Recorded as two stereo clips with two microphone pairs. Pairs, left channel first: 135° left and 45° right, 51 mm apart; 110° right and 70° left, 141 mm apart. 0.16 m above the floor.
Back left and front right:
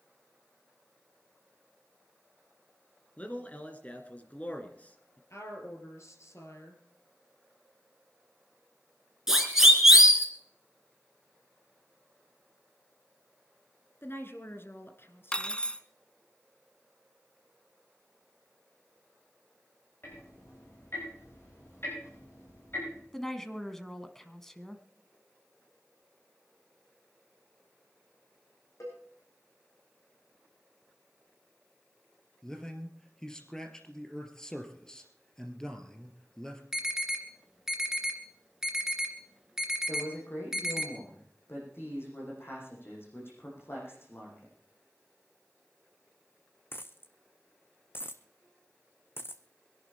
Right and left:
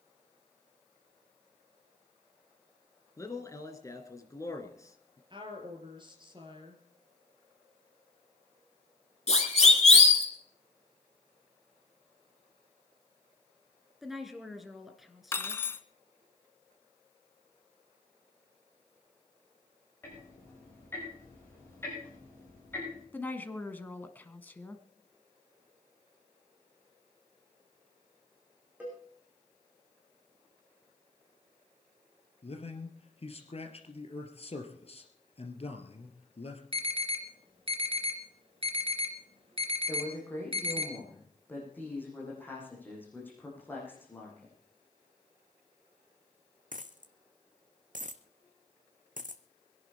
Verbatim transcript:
Little Ella's death was glorious. Our orders, sire. The knight's orders are all that counts, sire. The knight's orders are all that counts here. Living, he scratched the earth's surface, and dying, left. There was a great deal more, but these were the passages which perplexed Larkin.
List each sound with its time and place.
3.2 s a man speaking: 170° right, 2 m
5.3 s a woman speaking: 125° left, 3.5 m
9.3 s a siren: 125° right, 3 m
14.0 s a woman speaking: 160° left, 1.8 m
15.3 s cutlery clinking: 170° right, 0.8 m
20.0 s ticking: straight behind, 8 m
23.1 s a woman speaking: 160° right, 1.2 m
28.8 s a cowbell: 150° left, 7 m
32.4 s a man speaking: 145° right, 2.5 m
36.7 s an alarm: 35° left, 2.5 m
39.9 s a woman speaking: 175° left, 8.5 m
46.7 s a dropped coin: 90° left, 1.0 m